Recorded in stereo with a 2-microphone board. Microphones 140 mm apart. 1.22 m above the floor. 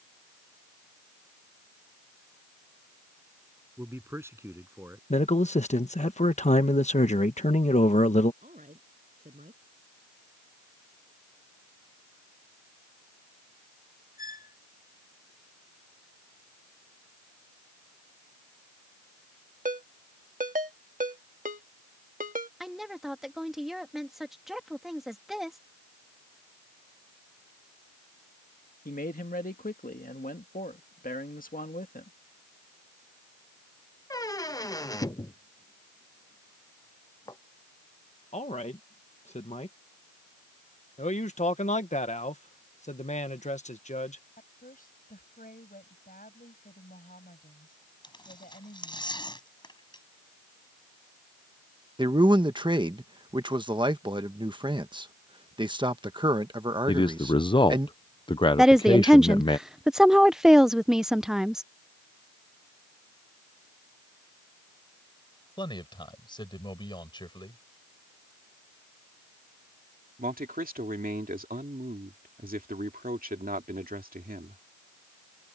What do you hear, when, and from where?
3.8 s a man speaking: 15° right (ahead or behind)
5.1 s a man speaking: 55° left (ahead or behind)
8.4 s a woman speaking: 65° right (ahead or behind)
14.2 s a squeak: 85° left
19.6 s a ringtone: 70° right (ahead or behind)
22.6 s a woman speaking: centre (ahead or behind)
28.9 s a man speaking: 80° left
34.1 s a squeak: 25° left (ahead or behind)
38.3 s a woman speaking: 50° left (ahead or behind)
41.0 s a man speaking: 55° left (ahead or behind)
44.4 s a woman speaking: 75° left (ahead or behind)
48.0 s tearing paper: 30° left (ahead or behind)
52.0 s a man speaking: 35° right (ahead or behind)
56.9 s a man speaking: 35° left (ahead or behind)
58.6 s a woman speaking: 5° right (ahead or behind)
65.6 s a man speaking: 30° left (ahead or behind)
70.2 s a man speaking: 85° right